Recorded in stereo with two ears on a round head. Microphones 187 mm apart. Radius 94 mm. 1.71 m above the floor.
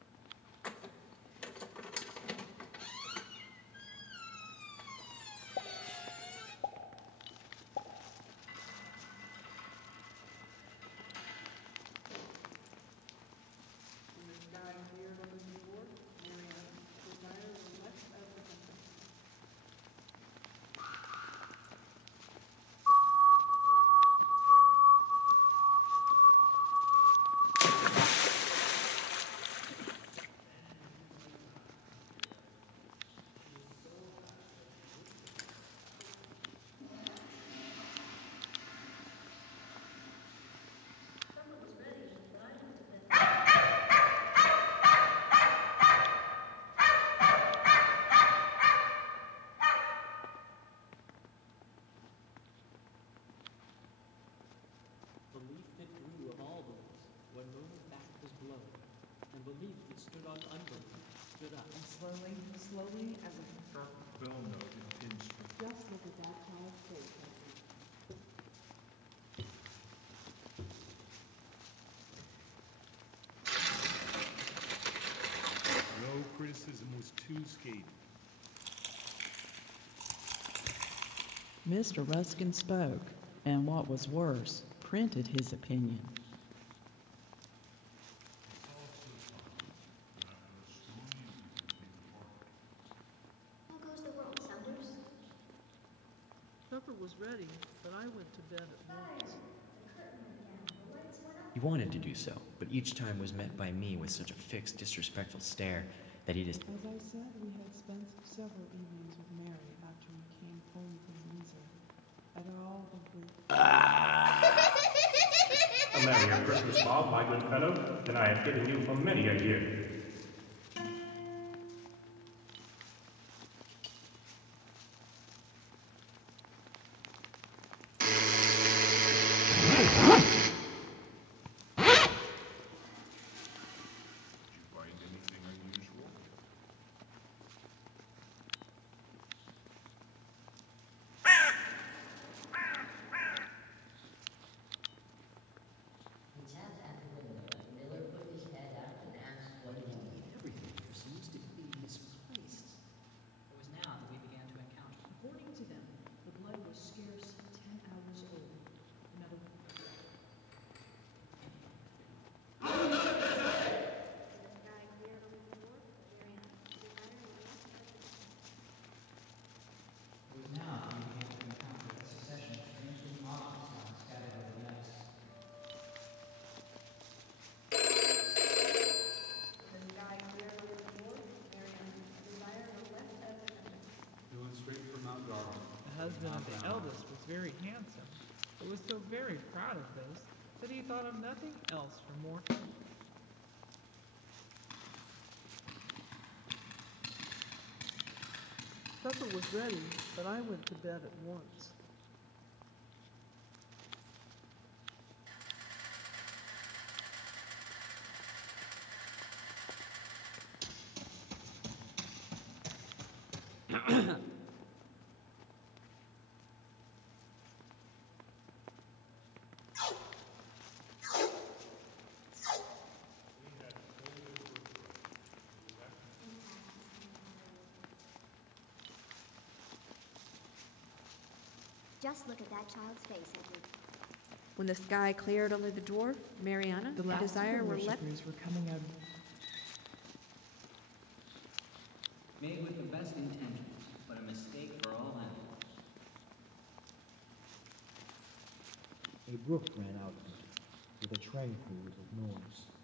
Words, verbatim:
Belief that grew of all beliefs, when Moon's back was blown, and belief that stood on unbelief, stood up. And slowly, slowly, as a sharp bell note in pinstripe. Just like a that child's face, I think. No criticism was too scathing. Mister Ruskin spoke, and what was worse, printed his opinion. It's also possible that the story is a complete part. How goes the world, Saunders? Supper was ready, but I went to bed at once. The curtain went down, the lights went up. He wanted to do so, but each time was met by me with such a fixed, disrespectful stare that he just... As I said, we had spent several evenings with Mary after we came home from Windsor. At all of the... Ah! A merrier Christmas, Bob, my good fellow, than I have given you for many a year. What did he need? Everything here seems to be misplaced. It was now that we began to encounter. According to them, the blood was scarce ten hours old. Another... It was now that we began to encounter a succession of strange-looking objects lying scattered over the ice. Straight from Mount Darwin. The husband of the eldest was very handsome, but was so very proud of this that he thought of nothing else for more. Supper was ready, but I went to bed at once. Just look at that child's face, Edward. When the sky cleared, only the dwarf, Mariana, the and Desire were left. Were coming out. Made with the best intentions, but a mistake for all that. A brook ran out of it, with a tranquil little noise.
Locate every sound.
0.6 s a squeak: 5° left (ahead or behind), 1.0 m
5.6 s a pop: 55° left (ahead or behind), 1.7 m
8.3 s a rattle: 45° left (ahead or behind), 8 m
12.1 s a pop: 30° left (ahead or behind), 2.5 m
14.2 s a woman speaking: 25° left (ahead or behind), 4 m
20.8 s an alarm: 55° left (ahead or behind), 8.5 m
22.9 s a siren: 5° left (ahead or behind), 8 m; by 27.4 s 35° left (ahead or behind), 9.5 m
27.6 s a splash: 55° left (ahead or behind), 0.7 m
30.4 s a man speaking: 35° left (ahead or behind), 6.5 m
35.1 s crushing: centre (ahead or behind), 1.9 m
36.8 s a toilet flushing: 10° left (ahead or behind), 7.5 m
41.4 s a woman speaking: 55° left (ahead or behind), 8.5 m
43.1 s a dog barking: 45° left (ahead or behind), 3.5 m
55.3 s a man speaking: 30° left (ahead or behind), 2.5 m
61.7 s a woman speaking: 35° left (ahead or behind), 2.5 m
63.7 s a man speaking: 60° left (ahead or behind), 2.5 m
65.6 s a woman speaking: 40° right (ahead or behind), 1.6 m
68.1 s footsteps: 20° right (ahead or behind), 1.7 m; by 72.3 s 30° right (ahead or behind), 6.5 m
73.5 s tearing paper: 55° right (ahead or behind), 1.8 m
75.9 s a man speaking: 45° left (ahead or behind), 0.9 m
78.6 s crushing: 35° right (ahead or behind), 2.5 m
81.7 s a woman speaking: 30° left (ahead or behind), 0.5 m
88.5 s a man speaking: 50° right (ahead or behind), 6.5 m
93.7 s a woman speaking: 40° left (ahead or behind), 6.5 m
96.7 s a woman speaking: 60° right (ahead or behind), 0.7 m
98.9 s a woman speaking: 25° left (ahead or behind), 8 m
101.5 s a man speaking: 35° left (ahead or behind), 1.1 m
106.7 s a woman speaking: 25° right (ahead or behind), 1.8 m
113.5 s laughter: 45° left (ahead or behind), 0.6 m
115.9 s a man speaking: 15° right (ahead or behind), 4.5 m
120.8 s a guitar: 55° left (ahead or behind), 4.5 m
123.7 s a clink: 40° left (ahead or behind), 1.2 m
128.0 s a buzzer: 40° right (ahead or behind), 1.1 m
129.5 s a zipper: centre (ahead or behind), 0.6 m
132.7 s a toilet flushing: 85° right, 4 m
134.4 s a man speaking: 80° left, 2.5 m
141.2 s a bird: 10° left (ahead or behind), 1.2 m
146.3 s a man speaking: centre (ahead or behind), 9.5 m
149.7 s a man speaking: 65° right (ahead or behind), 3.5 m
153.5 s a man speaking: 45° left (ahead or behind), 4 m
155.1 s a woman speaking: 50° left (ahead or behind), 3 m
159.5 s a bell: 50° left (ahead or behind), 5.5 m
162.6 s a shout: 80° left, 5.5 m
164.3 s a woman speaking: 70° right (ahead or behind), 4.5 m
170.3 s a man speaking: 5° right (ahead or behind), 9.5 m
175.2 s a guitar: 35° right (ahead or behind), 9 m
177.7 s a phone ringing: 45° left (ahead or behind), 0.9 m
179.6 s a woman speaking: 15° left (ahead or behind), 7.5 m
184.3 s a man speaking: 25° right (ahead or behind), 4 m
185.8 s a woman speaking: 35° right (ahead or behind), 0.9 m
192.5 s a snare drum: 45° left (ahead or behind), 0.7 m
194.7 s tapping: 10° left (ahead or behind), 5.5 m
199.0 s a woman speaking: 15° right (ahead or behind), 0.8 m
205.3 s a camera shutter: 65° right (ahead or behind), 3.5 m
210.6 s running footsteps: 45° right (ahead or behind), 3.5 m; by 213.5 s 50° right (ahead or behind), 3 m
213.7 s a cough: 75° right (ahead or behind), 0.6 m
219.8 s tape being pulled: 60° left (ahead or behind), 1.5 m
223.4 s a man speaking: 5° left (ahead or behind), 8 m
226.1 s a woman speaking: 40° left (ahead or behind), 8.5 m
232.0 s a woman speaking: 45° left (ahead or behind), 1.0 m
234.6 s a woman speaking: 50° left (ahead or behind), 0.5 m
237.0 s a woman speaking: 45° right (ahead or behind), 0.9 m
239.0 s a squeak: 75° left (ahead or behind), 4 m
242.4 s a man speaking: 75° left (ahead or behind), 2.5 m
249.3 s a man speaking: 25° right (ahead or behind), 0.9 m